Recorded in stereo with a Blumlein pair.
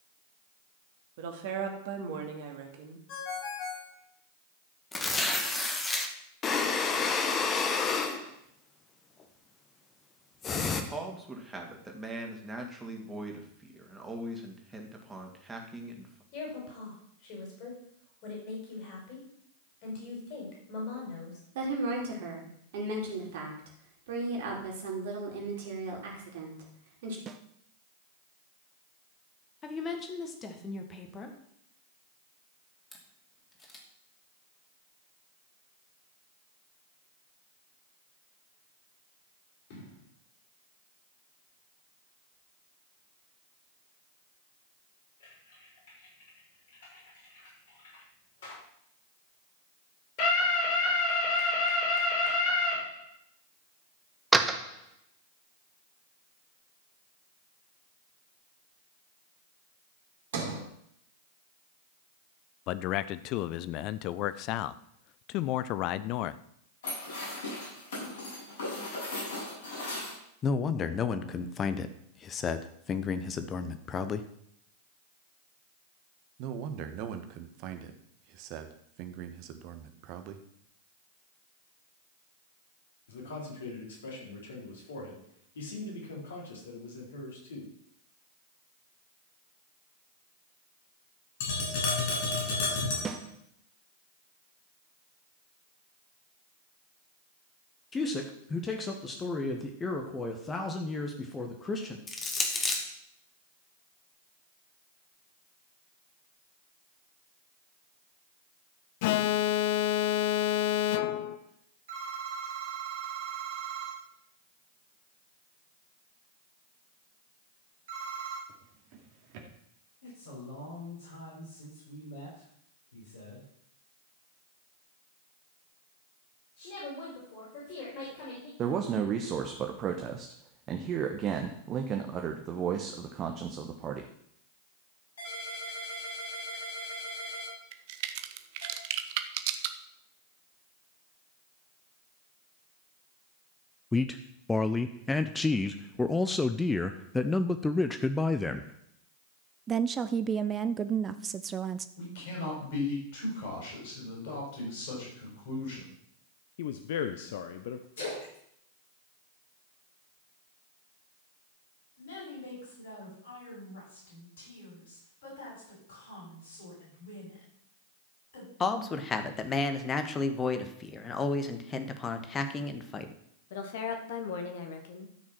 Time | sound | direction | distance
1.2 | a woman speaking | 50° right | 2 m
3.1 | a ringtone | 45° left | 5 m
4.9 | tearing paper | 10° left | 1.7 m
6.4 | breathing | 25° left | 1.3 m
10.9 | a man speaking | 10° right | 2.5 m
16.3 | a woman speaking | 40° left | 5.5 m
21.6 | a woman speaking | 55° right | 3.5 m
27.3 | a snare drum | 25° right | 0.9 m
29.6 | a woman speaking | 20° left | 2 m
32.9 | a camera shutter | 15° left | 3 m
39.7 | an explosion | 50° left | 6 m
45.2 | typing on a keyboard | 60° left | 6 m
50.2 | a scream | 45° left | 5.5 m
54.3 | a door slam | 10° right | 1.2 m
60.3 | a sliding door | 60° right | 2.5 m
62.7 | a man speaking | 40° left | 0.6 m
66.8 | dishes clattering | 60° left | 7.5 m
70.4 | a man speaking | 25° left | 0.9 m
76.4 | a man speaking | 40° right | 1.4 m
83.1 | a man speaking | 65° left | 4 m
91.4 | tapping | 50° left | 7 m
93.0 | a snare drum | 20° right | 1.0 m
97.9 | a man speaking | 20° left | 1.5 m
102.1 | crushing | 20° left | 2.0 m
109.0 | an alarm | 50° left | 0.6 m
111.9 | a phone ringing | 55° right | 3 m
118.5 | a drawer | 45° right | 2.5 m
120.0 | a man speaking | 70° left | 6 m
126.6 | a woman speaking | 50° left | 5 m
128.6 | a man speaking | 30° right | 1.0 m
135.2 | a ringtone | 70° left | 7 m
137.7 | a crack | 50° right | 0.8 m
143.9 | a man speaking | 10° left | 0.6 m
149.7 | a woman speaking | 20° right | 0.5 m
152.0 | a man speaking | 55° left | 7 m
156.6 | a man speaking | 55° left | 0.7 m
158.0 | a splash | 65° left | 7 m
162.0 | a woman speaking | 60° left | 9 m
168.6 | a man speaking | 20° left | 1.3 m
173.5 | a woman speaking | 55° left | 1.9 m